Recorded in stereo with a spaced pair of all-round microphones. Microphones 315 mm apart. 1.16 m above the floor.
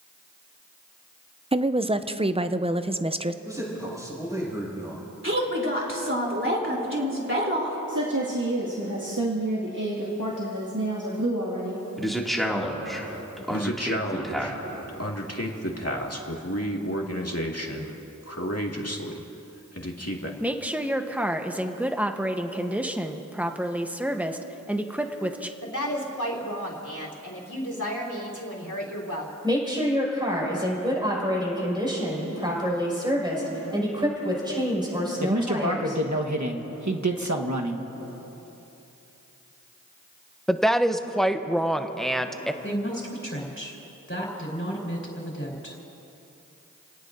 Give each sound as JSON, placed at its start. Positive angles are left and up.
{"t": 1.5, "sound": "a woman speaking", "side_deg": -20, "distance_m": 0.5}
{"t": 3.4, "sound": "a man speaking", "side_deg": -10, "distance_m": 6.0}
{"t": 5.2, "sound": "a woman speaking", "side_deg": -40, "distance_m": 3.5}
{"t": 7.9, "sound": "a woman speaking", "side_deg": -70, "distance_m": 2.0}
{"t": 12.0, "sound": "a man speaking", "side_deg": 0, "distance_m": 2.5}
{"t": 13.5, "sound": "a man speaking", "side_deg": 50, "distance_m": 2.0}
{"t": 20.4, "sound": "a woman speaking", "side_deg": -5, "distance_m": 0.9}
{"t": 25.6, "sound": "a woman speaking", "side_deg": 70, "distance_m": 3.0}
{"t": 29.4, "sound": "a woman speaking", "side_deg": -15, "distance_m": 5.5}
{"t": 35.2, "sound": "a man speaking", "side_deg": -60, "distance_m": 1.3}
{"t": 40.5, "sound": "a woman speaking", "side_deg": 0, "distance_m": 0.7}
{"t": 42.6, "sound": "a woman speaking", "side_deg": 40, "distance_m": 4.5}